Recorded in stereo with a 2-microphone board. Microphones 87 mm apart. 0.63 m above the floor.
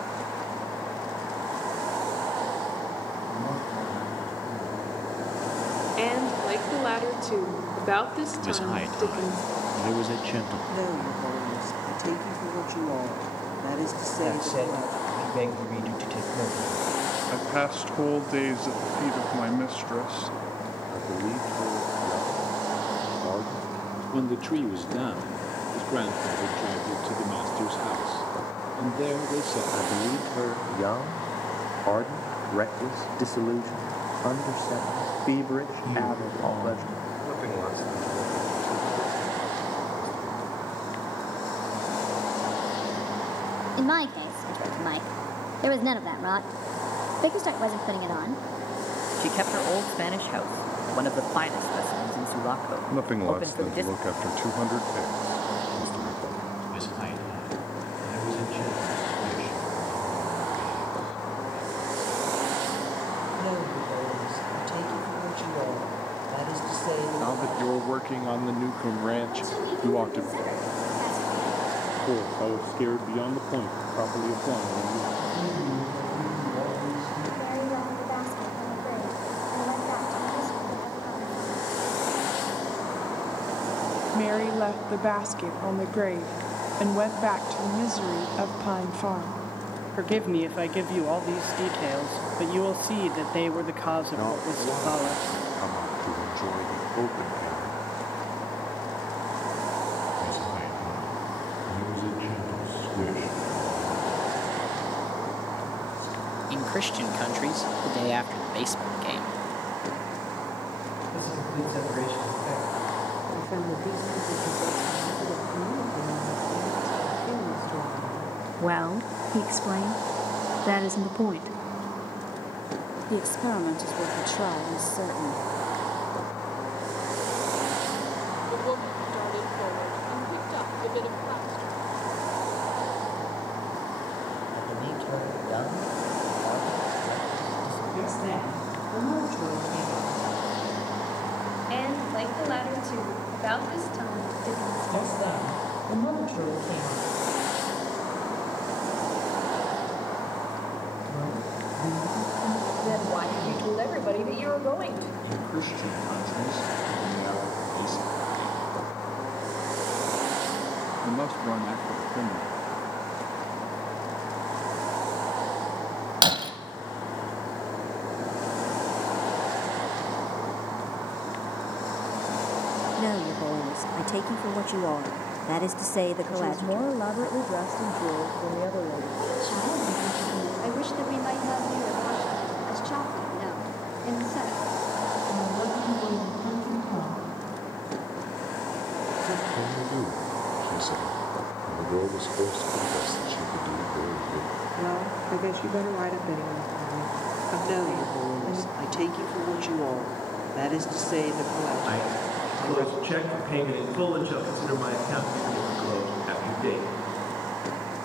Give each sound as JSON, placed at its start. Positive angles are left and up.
{"t": 3.3, "sound": "a man speaking", "side_deg": 35, "distance_m": 4.0}
{"t": 6.0, "sound": "a woman speaking", "side_deg": -5, "distance_m": 2.0}
{"t": 8.4, "sound": "a man speaking", "side_deg": -5, "distance_m": 0.6}
{"t": 10.7, "sound": "a woman speaking", "side_deg": -35, "distance_m": 1.3}
{"t": 14.2, "sound": "a man speaking", "side_deg": -10, "distance_m": 2.5}
{"t": 17.3, "sound": "a man speaking", "side_deg": -10, "distance_m": 0.6}
{"t": 20.9, "sound": "a man speaking", "side_deg": -15, "distance_m": 0.8}
{"t": 24.1, "sound": "a man speaking", "side_deg": -5, "distance_m": 1.0}
{"t": 29.7, "sound": "a man speaking", "side_deg": 35, "distance_m": 0.9}
{"t": 35.9, "sound": "a man speaking", "side_deg": 75, "distance_m": 5.0}
{"t": 37.2, "sound": "a man speaking", "side_deg": 15, "distance_m": 2.0}
{"t": 43.8, "sound": "a woman speaking", "side_deg": -45, "distance_m": 0.8}
{"t": 49.2, "sound": "a man speaking", "side_deg": 20, "distance_m": 0.7}
{"t": 52.9, "sound": "a man speaking", "side_deg": -20, "distance_m": 0.5}
{"t": 56.7, "sound": "a man speaking", "side_deg": 5, "distance_m": 5.5}
{"t": 63.4, "sound": "a woman speaking", "side_deg": -75, "distance_m": 3.5}
{"t": 67.2, "sound": "a man speaking", "side_deg": 10, "distance_m": 0.7}
{"t": 69.3, "sound": "a woman speaking", "side_deg": -35, "distance_m": 5.5}
{"t": 71.8, "sound": "a man speaking", "side_deg": 25, "distance_m": 0.8}
{"t": 75.2, "sound": "a man speaking", "side_deg": -55, "distance_m": 4.0}
{"t": 77.3, "sound": "a woman speaking", "side_deg": 45, "distance_m": 4.5}
{"t": 84.1, "sound": "a woman speaking", "side_deg": -10, "distance_m": 0.8}
{"t": 90.0, "sound": "a man speaking", "side_deg": -15, "distance_m": 0.7}
{"t": 94.2, "sound": "a man speaking", "side_deg": 45, "distance_m": 1.3}
{"t": 100.2, "sound": "a man speaking", "side_deg": 25, "distance_m": 6.0}
{"t": 106.5, "sound": "a man speaking", "side_deg": 0, "distance_m": 0.8}
{"t": 111.1, "sound": "a man speaking", "side_deg": 20, "distance_m": 4.5}
{"t": 113.3, "sound": "a woman speaking", "side_deg": 30, "distance_m": 1.8}
{"t": 118.6, "sound": "a woman speaking", "side_deg": -25, "distance_m": 0.8}
{"t": 123.1, "sound": "a woman speaking", "side_deg": 50, "distance_m": 0.9}
{"t": 128.5, "sound": "a woman speaking", "side_deg": 70, "distance_m": 1.9}
{"t": 134.5, "sound": "a man speaking", "side_deg": 80, "distance_m": 3.5}
{"t": 137.9, "sound": "a woman speaking", "side_deg": 5, "distance_m": 9.0}
{"t": 141.7, "sound": "a woman speaking", "side_deg": 0, "distance_m": 4.5}
{"t": 144.9, "sound": "a woman speaking", "side_deg": 75, "distance_m": 3.5}
{"t": 151.1, "sound": "a man speaking", "side_deg": 35, "distance_m": 6.5}
{"t": 152.8, "sound": "a woman speaking", "side_deg": 20, "distance_m": 3.5}
{"t": 155.2, "sound": "a man speaking", "side_deg": 50, "distance_m": 6.0}
{"t": 161.0, "sound": "a man speaking", "side_deg": -5, "distance_m": 0.6}
{"t": 166.2, "sound": "breaking glass", "side_deg": -60, "distance_m": 1.6}
{"t": 173.0, "sound": "a woman speaking", "side_deg": 25, "distance_m": 0.6}
{"t": 176.3, "sound": "a woman speaking", "side_deg": 40, "distance_m": 0.8}
{"t": 179.2, "sound": "a woman speaking", "side_deg": 70, "distance_m": 6.0}
{"t": 180.6, "sound": "a woman speaking", "side_deg": 5, "distance_m": 1.6}
{"t": 185.3, "sound": "a woman speaking", "side_deg": 50, "distance_m": 7.0}
{"t": 189.3, "sound": "a man speaking", "side_deg": -65, "distance_m": 1.5}
{"t": 194.8, "sound": "a woman speaking", "side_deg": -30, "distance_m": 1.2}
{"t": 197.6, "sound": "a woman speaking", "side_deg": -10, "distance_m": 1.7}
{"t": 201.9, "sound": "a man speaking", "side_deg": -25, "distance_m": 7.5}